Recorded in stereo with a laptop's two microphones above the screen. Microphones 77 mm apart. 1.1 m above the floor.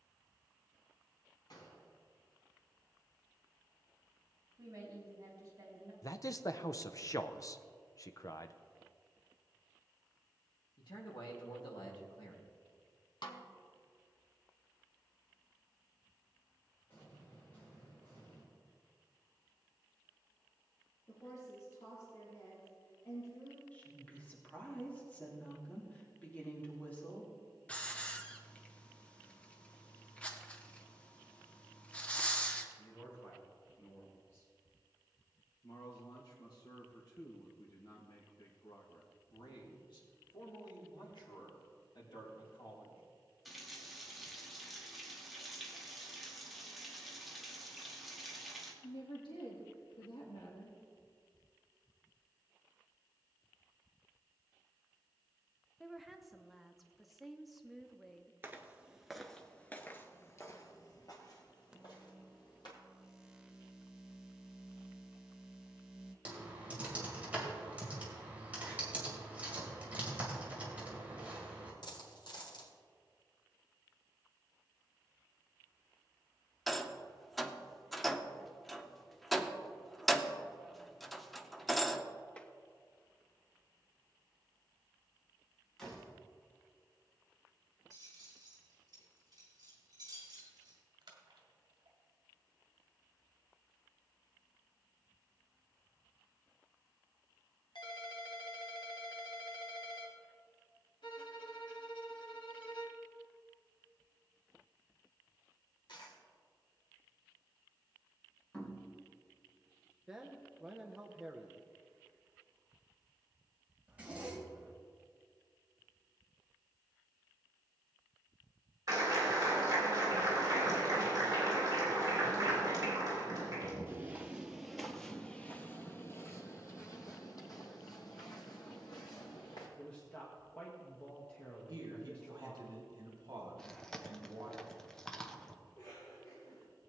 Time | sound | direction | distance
1.5 | a gunshot | 60° left (ahead or behind) | 1.9 m
4.6 | a woman speaking | 50° right (ahead or behind) | 3 m
6.0 | a man speaking | 45° left (ahead or behind) | 0.5 m
10.8 | a man speaking | 70° left (ahead or behind) | 2.0 m
13.2 | a snare drum | 70° left (ahead or behind) | 1.2 m
16.9 | an explosion | 30° left (ahead or behind) | 4 m
21.1 | a woman speaking | 45° left (ahead or behind) | 3 m
23.7 | a woman speaking | 20° left (ahead or behind) | 1.4 m
27.7 | a hiss | 15° left (ahead or behind) | 0.8 m
32.8 | a man speaking | 35° left (ahead or behind) | 4.5 m
35.6 | a man speaking | 60° left (ahead or behind) | 1.6 m
39.3 | a man speaking | 80° left | 3 m
43.5 | a running tap | centre (ahead or behind) | 1.3 m
48.8 | a woman speaking | 80° left | 1.5 m
55.8 | a woman speaking | centre (ahead or behind) | 0.8 m
58.4 | footsteps | 25° right (ahead or behind) | 1.2 m
61.7 | a microwave | 10° right (ahead or behind) | 1.1 m
66.2 | typing on a keyboard | 20° right (ahead or behind) | 2.0 m
71.8 | a dropped coin | 70° left (ahead or behind) | 2.0 m
76.7 | a rattle | centre (ahead or behind) | 0.6 m
82.4 | tapping | 15° left (ahead or behind) | 0.8 m
85.8 | a door slam | 5° left (ahead or behind) | 3 m
87.9 | keys jangling | 50° right (ahead or behind) | 3.5 m
91.0 | a splash | 60° right (ahead or behind) | 1.8 m
97.8 | a ringtone | 75° left (ahead or behind) | 1.2 m
101.0 | a violin | 75° left (ahead or behind) | 1.3 m
105.9 | a dropped coin | 75° left (ahead or behind) | 2 m
108.5 | knocking | 15° left (ahead or behind) | 3.5 m
110.1 | a man speaking | 5° right (ahead or behind) | 0.6 m
113.9 | a zipper | 15° right (ahead or behind) | 1.5 m
118.9 | a clap | 45° right (ahead or behind) | 3.5 m
123.9 | footsteps | 25° right (ahead or behind) | 1.2 m
129.8 | a man speaking | 20° left (ahead or behind) | 1.2 m
131.7 | a man speaking | 55° right (ahead or behind) | 2.5 m
133.6 | chewing | 10° left (ahead or behind) | 0.7 m
135.7 | a cough | 40° left (ahead or behind) | 3 m